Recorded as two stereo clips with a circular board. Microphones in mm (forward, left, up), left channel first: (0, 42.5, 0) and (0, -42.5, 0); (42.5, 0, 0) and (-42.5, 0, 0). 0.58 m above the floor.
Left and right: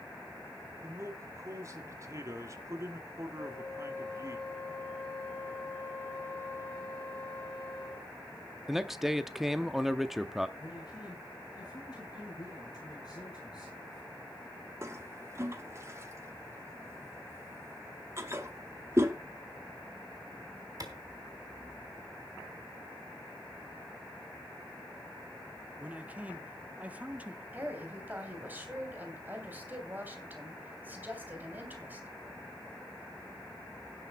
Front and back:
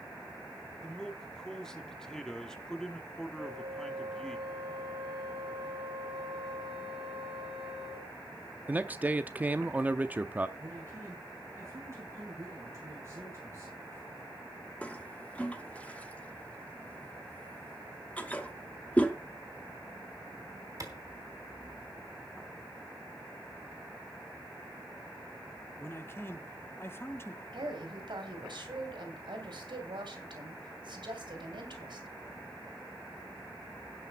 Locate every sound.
0.8 s a man speaking: 80° right, 1.2 m
3.4 s a flute: 160° left, 6.5 m
8.7 s a man speaking: 170° right, 0.6 m
10.6 s a man speaking: 125° left, 9 m
14.8 s a toilet flushing: 60° right, 0.9 m
20.8 s a clap: 135° right, 2.5 m
25.8 s a man speaking: 35° right, 0.7 m
27.5 s a woman speaking: 160° right, 3 m